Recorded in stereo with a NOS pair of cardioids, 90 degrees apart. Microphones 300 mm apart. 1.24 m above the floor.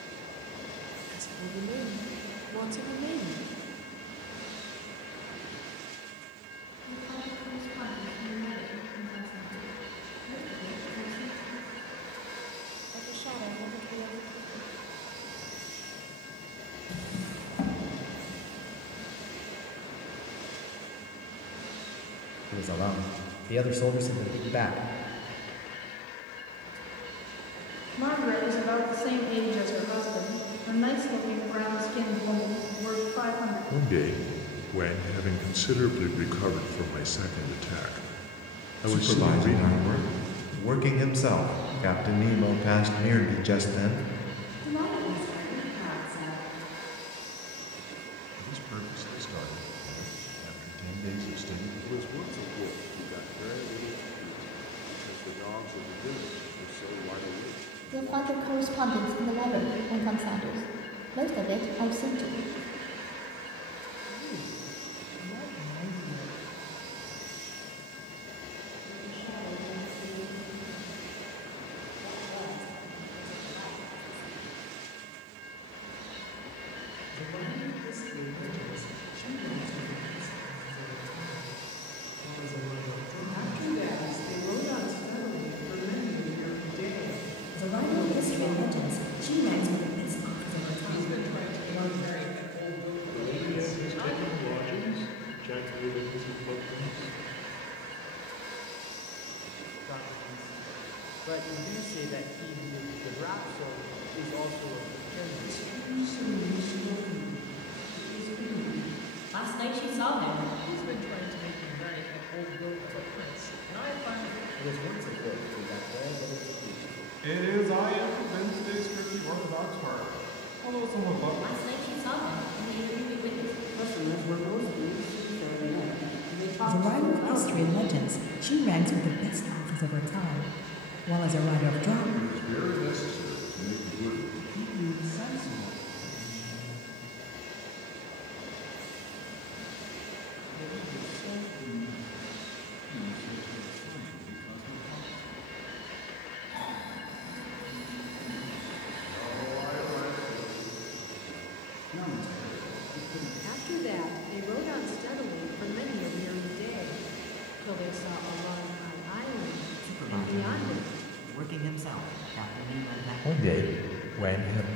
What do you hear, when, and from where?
1.1 s a woman speaking: 55° right, 0.5 m
6.9 s a woman speaking: 60° left, 1.8 m
12.9 s a woman speaking: 50° right, 0.7 m
16.9 s a drawer: 45° left, 1.1 m
22.5 s a man speaking: 30° left, 0.7 m
28.0 s a woman speaking: 55° left, 1.0 m
33.7 s a man speaking: 45° left, 0.5 m
38.9 s a man speaking: 45° left, 0.8 m
44.6 s a woman speaking: 60° left, 1.4 m
48.4 s a man speaking: 65° right, 0.7 m
51.8 s a man speaking: 55° left, 0.6 m
57.9 s a woman speaking: 20° right, 0.6 m
64.1 s a woman speaking: 30° left, 0.7 m
68.9 s a woman speaking: 65° left, 1.2 m
72.0 s a woman speaking: 60° left, 1.4 m
77.1 s a woman speaking: 70° left, 1.4 m
83.3 s a woman speaking: 65° left, 1.2 m
87.5 s a woman speaking: 60° left, 1.3 m
90.9 s a woman speaking: 65° left, 1.4 m
93.1 s a man speaking: 65° left, 1.1 m
99.9 s a man speaking: 45° left, 0.8 m
105.5 s a woman speaking: 65° left, 1.6 m
109.3 s a woman speaking: 65° left, 1.5 m
110.7 s a woman speaking: 50° left, 0.9 m
114.6 s a man speaking: 50° left, 0.9 m
117.2 s a man speaking: 60° right, 0.8 m
121.4 s a woman speaking: 65° left, 1.5 m
123.7 s a man speaking: 70° left, 1.0 m
126.7 s a woman speaking: 30° left, 0.8 m
132.2 s a man speaking: 45° left, 0.9 m
134.3 s a man speaking: 35° left, 0.8 m
140.6 s a man speaking: 45° left, 1.0 m
146.5 s snoring: 60° left, 1.5 m
149.0 s a man speaking: 65° left, 1.4 m
151.9 s a man speaking: 70° left, 0.9 m
153.4 s a woman speaking: 50° left, 0.8 m
159.8 s a man speaking: 60° right, 0.9 m
163.2 s a man speaking: 15° left, 0.6 m